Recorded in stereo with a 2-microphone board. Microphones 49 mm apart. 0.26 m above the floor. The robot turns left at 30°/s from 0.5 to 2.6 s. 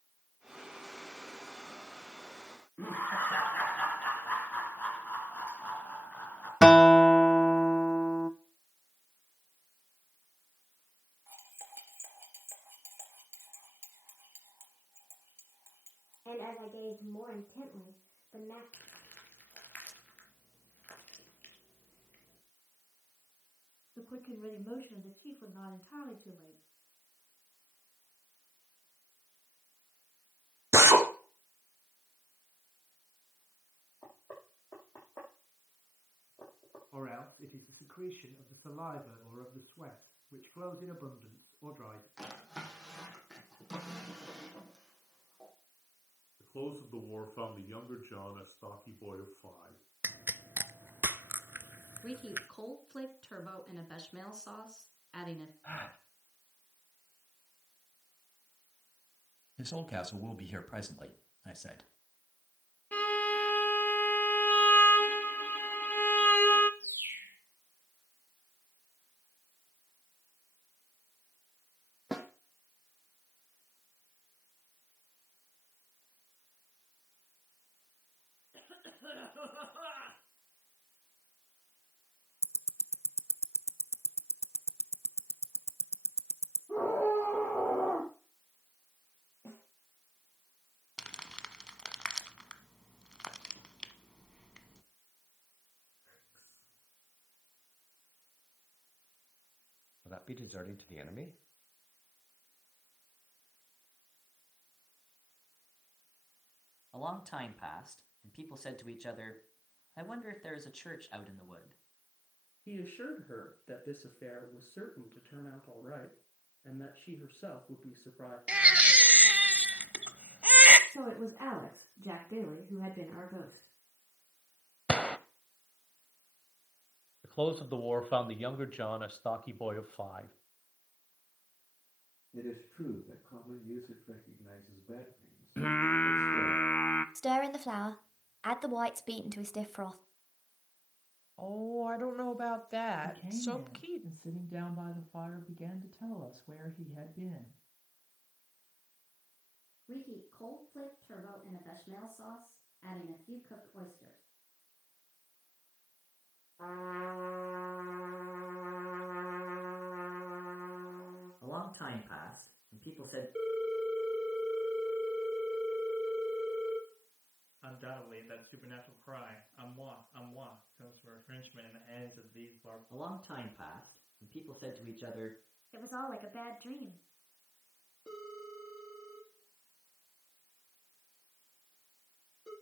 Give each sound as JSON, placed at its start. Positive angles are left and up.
{"t": 2.8, "sound": "laughter", "side_deg": 35, "distance_m": 3.5}
{"t": 6.6, "sound": "a guitar", "side_deg": 15, "distance_m": 0.7}
{"t": 11.3, "sound": "cutlery clinking", "side_deg": -50, "distance_m": 3.0}
{"t": 16.2, "sound": "a woman speaking", "side_deg": 55, "distance_m": 6.5}
{"t": 18.7, "sound": "crumpling", "side_deg": 35, "distance_m": 4.5}
{"t": 24.0, "sound": "a woman speaking", "side_deg": 40, "distance_m": 3.0}
{"t": 30.7, "sound": "a drill", "side_deg": -65, "distance_m": 2.0}
{"t": 34.0, "sound": "knocking", "side_deg": 60, "distance_m": 8.0}
{"t": 36.9, "sound": "a man speaking", "side_deg": -35, "distance_m": 3.0}
{"t": 42.2, "sound": "a drawer", "side_deg": 10, "distance_m": 5.5}
{"t": 46.4, "sound": "a man speaking", "side_deg": 60, "distance_m": 3.0}
{"t": 50.0, "sound": "a pop", "side_deg": -45, "distance_m": 0.6}
{"t": 52.0, "sound": "a woman speaking", "side_deg": 15, "distance_m": 3.0}
{"t": 55.6, "sound": "a gasp", "side_deg": 30, "distance_m": 1.7}
{"t": 59.6, "sound": "a man speaking", "side_deg": 10, "distance_m": 1.5}
{"t": 62.9, "sound": "a violin", "side_deg": 35, "distance_m": 0.7}
{"t": 66.8, "sound": "a bird", "side_deg": -45, "distance_m": 1.8}
{"t": 72.1, "sound": "a snare drum", "side_deg": -10, "distance_m": 2.0}
{"t": 78.5, "sound": "a cough", "side_deg": -30, "distance_m": 2.5}
{"t": 82.4, "sound": "ticking", "side_deg": 70, "distance_m": 0.8}
{"t": 86.7, "sound": "a scream", "side_deg": 40, "distance_m": 7.0}
{"t": 89.5, "sound": "a snare drum", "side_deg": 55, "distance_m": 7.0}
{"t": 91.0, "sound": "crumpling", "side_deg": 15, "distance_m": 1.1}
{"t": 96.0, "sound": "whispering", "side_deg": 60, "distance_m": 3.5}
{"t": 100.0, "sound": "a man speaking", "side_deg": 25, "distance_m": 1.0}
{"t": 106.9, "sound": "a man speaking", "side_deg": 10, "distance_m": 1.8}
{"t": 112.7, "sound": "a woman speaking", "side_deg": 45, "distance_m": 4.5}
{"t": 118.5, "sound": "a baby crying", "side_deg": -25, "distance_m": 0.9}
{"t": 120.9, "sound": "a woman speaking", "side_deg": -60, "distance_m": 2.5}
{"t": 124.9, "sound": "a gunshot", "side_deg": 25, "distance_m": 0.6}
{"t": 127.2, "sound": "a man speaking", "side_deg": 25, "distance_m": 1.1}
{"t": 132.3, "sound": "a man speaking", "side_deg": 65, "distance_m": 7.5}
{"t": 135.6, "sound": "singing", "side_deg": 35, "distance_m": 0.6}
{"t": 137.2, "sound": "a woman speaking", "side_deg": 0, "distance_m": 1.0}
{"t": 141.4, "sound": "a woman speaking", "side_deg": 15, "distance_m": 1.0}
{"t": 143.0, "sound": "a woman speaking", "side_deg": -25, "distance_m": 1.4}
{"t": 149.9, "sound": "a woman speaking", "side_deg": 55, "distance_m": 4.0}
{"t": 156.6, "sound": "a trumpet", "side_deg": 65, "distance_m": 7.5}
{"t": 161.4, "sound": "a man speaking", "side_deg": 50, "distance_m": 3.5}
{"t": 163.3, "sound": "a ringtone", "side_deg": -20, "distance_m": 2.5}
{"t": 167.6, "sound": "a man speaking", "side_deg": -25, "distance_m": 3.0}
{"t": 172.9, "sound": "a man speaking", "side_deg": -25, "distance_m": 2.5}
{"t": 175.7, "sound": "a woman speaking", "side_deg": 35, "distance_m": 3.0}
{"t": 178.1, "sound": "a phone ringing", "side_deg": 25, "distance_m": 5.5}